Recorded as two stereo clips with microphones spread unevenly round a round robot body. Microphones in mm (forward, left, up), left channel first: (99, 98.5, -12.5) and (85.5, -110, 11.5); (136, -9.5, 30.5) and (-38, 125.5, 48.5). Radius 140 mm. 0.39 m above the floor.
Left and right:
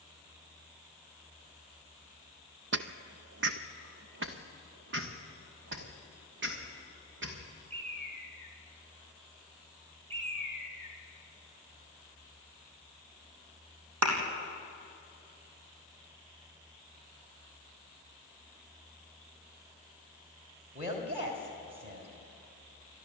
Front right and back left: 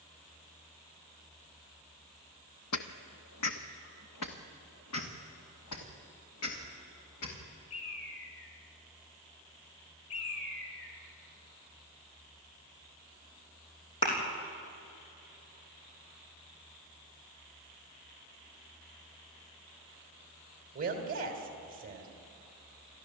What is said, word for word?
Well, yes, he said.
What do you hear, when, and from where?
2.7 s footsteps: 75° right, 0.8 m; by 7.3 s 65° right, 4.5 m
7.7 s a bird: 30° right, 4.5 m
14.0 s a thud: 105° right, 3 m
20.8 s a man speaking: 165° right, 2.5 m